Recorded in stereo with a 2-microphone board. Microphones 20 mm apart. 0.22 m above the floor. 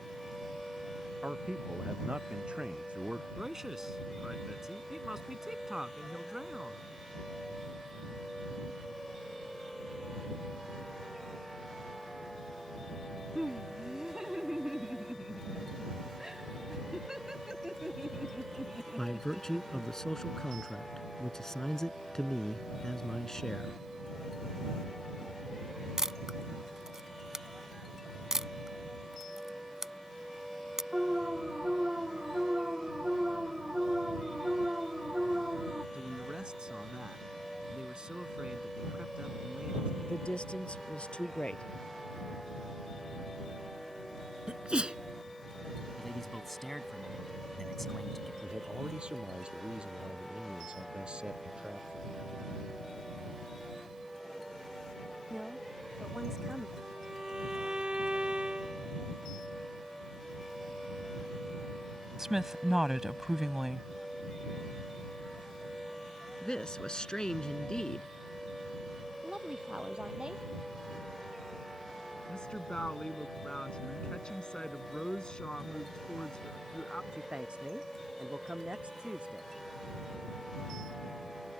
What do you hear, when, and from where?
1.2 s a man speaking: 75° right (ahead or behind)
3.4 s a man speaking: 30° right (ahead or behind)
13.3 s laughter: 35° right (ahead or behind)
19.0 s a man speaking: 25° left (ahead or behind)
26.0 s a camera shutter: 25° right (ahead or behind)
30.9 s an alarm: 45° right (ahead or behind)
35.9 s a man speaking: 55° right (ahead or behind)
40.0 s a woman speaking: 75° left (ahead or behind)
44.5 s a sneeze: 60° right (ahead or behind)
46.0 s a man speaking: 10° left (ahead or behind)
48.4 s a man speaking: 65° right (ahead or behind)
55.3 s a woman speaking: 20° right (ahead or behind)
56.8 s a violin: 65° right (ahead or behind)
62.2 s a woman speaking: 25° right (ahead or behind)
66.4 s a woman speaking: 50° left (ahead or behind)
69.2 s a woman speaking: 50° right (ahead or behind)
72.3 s a woman speaking: 55° left (ahead or behind)
77.1 s a man speaking: 70° right (ahead or behind)